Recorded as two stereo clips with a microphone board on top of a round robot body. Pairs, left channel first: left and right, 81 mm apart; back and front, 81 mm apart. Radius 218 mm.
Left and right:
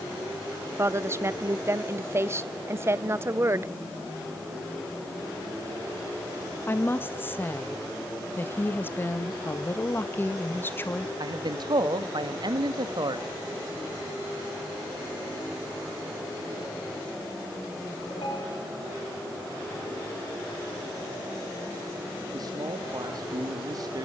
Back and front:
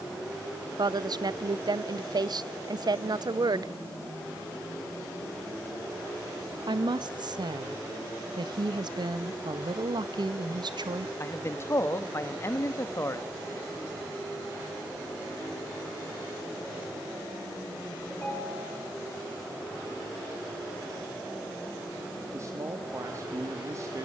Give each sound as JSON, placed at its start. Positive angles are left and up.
{"t": 0.8, "sound": "a woman speaking", "azimuth_deg": -30, "distance_m": 1.0}
{"t": 6.7, "sound": "a woman speaking", "azimuth_deg": 25, "distance_m": 1.9}
{"t": 11.2, "sound": "a man speaking", "azimuth_deg": -125, "distance_m": 2.0}
{"t": 18.1, "sound": "a ringtone", "azimuth_deg": 110, "distance_m": 9.0}
{"t": 22.3, "sound": "a man speaking", "azimuth_deg": -50, "distance_m": 3.5}